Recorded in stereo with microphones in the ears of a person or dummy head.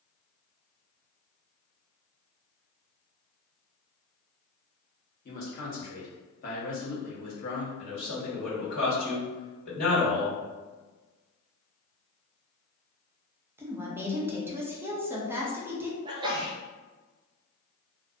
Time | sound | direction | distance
5.2 | a man speaking | 40° left (ahead or behind) | 0.9 m
7.8 | a man speaking | 70° left (ahead or behind) | 1.5 m
13.6 | a woman speaking | 15° right (ahead or behind) | 0.5 m
16.1 | a sneeze | 25° right (ahead or behind) | 0.7 m